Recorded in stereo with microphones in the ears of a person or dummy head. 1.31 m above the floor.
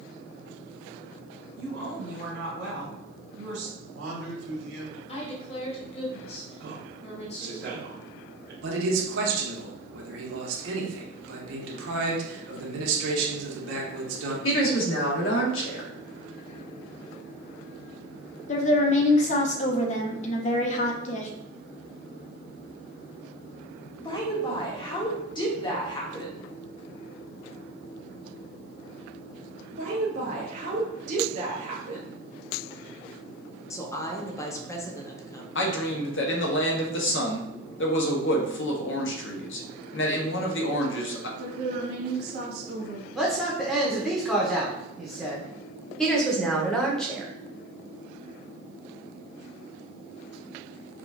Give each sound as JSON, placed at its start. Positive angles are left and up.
{"t": 1.6, "sound": "a woman speaking", "side_deg": -70, "distance_m": 1.7}
{"t": 3.8, "sound": "a man speaking", "side_deg": -75, "distance_m": 1.7}
{"t": 5.1, "sound": "a woman speaking", "side_deg": 40, "distance_m": 0.9}
{"t": 6.6, "sound": "a man speaking", "side_deg": -55, "distance_m": 1.1}
{"t": 8.6, "sound": "a man speaking", "side_deg": -70, "distance_m": 1.2}
{"t": 14.4, "sound": "a woman speaking", "side_deg": 75, "distance_m": 1.1}
{"t": 18.5, "sound": "a woman speaking", "side_deg": 40, "distance_m": 0.6}
{"t": 24.0, "sound": "a woman speaking", "side_deg": 20, "distance_m": 0.8}
{"t": 29.7, "sound": "a woman speaking", "side_deg": -40, "distance_m": 0.7}
{"t": 33.7, "sound": "a woman speaking", "side_deg": 15, "distance_m": 0.5}
{"t": 35.5, "sound": "a man speaking", "side_deg": 65, "distance_m": 0.8}
{"t": 41.4, "sound": "a woman speaking", "side_deg": -55, "distance_m": 0.9}
{"t": 43.1, "sound": "a man speaking", "side_deg": -5, "distance_m": 0.7}
{"t": 46.0, "sound": "a woman speaking", "side_deg": 0, "distance_m": 0.8}